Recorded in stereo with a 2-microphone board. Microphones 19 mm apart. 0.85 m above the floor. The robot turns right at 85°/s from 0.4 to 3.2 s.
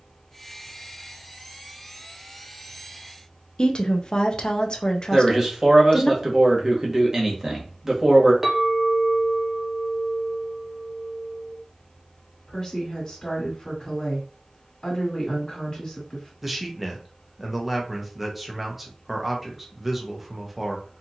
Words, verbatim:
He to whom five talents were entrusted. There were just four of us left aboard who could do anything. The four were... Percy had started for Calais, utterly unconscious of the... The sheet net and the labyrinth that surmounts it are objects visible from afar,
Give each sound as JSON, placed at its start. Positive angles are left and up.
{"t": 3.6, "sound": "a woman speaking", "side_deg": 40, "distance_m": 0.5}
{"t": 5.1, "sound": "a man speaking", "side_deg": -25, "distance_m": 1.1}
{"t": 8.4, "sound": "a clink", "side_deg": -20, "distance_m": 0.8}
{"t": 12.5, "sound": "a woman speaking", "side_deg": 30, "distance_m": 1.9}
{"t": 16.4, "sound": "a man speaking", "side_deg": -5, "distance_m": 0.7}